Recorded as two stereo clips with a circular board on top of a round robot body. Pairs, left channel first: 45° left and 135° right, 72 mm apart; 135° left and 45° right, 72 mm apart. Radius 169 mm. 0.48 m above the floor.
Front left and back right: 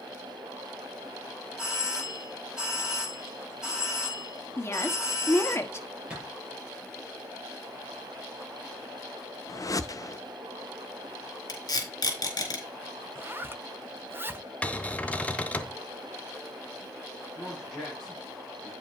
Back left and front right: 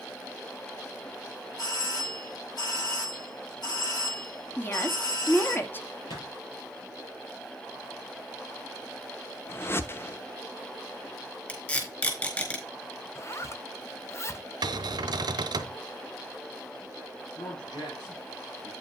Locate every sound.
1.6 s a doorbell: 145° left, 7 m
4.6 s a woman speaking: 85° left, 1.8 m
6.1 s a thud: 150° left, 5.5 m
9.5 s a whoosh: 80° left, 0.8 m
11.5 s tape being pulled: 70° left, 4.5 m
13.2 s a zipper: 170° left, 1.1 m
14.6 s a cupboard door: 30° right, 0.8 m
17.4 s a man speaking: 130° left, 6.5 m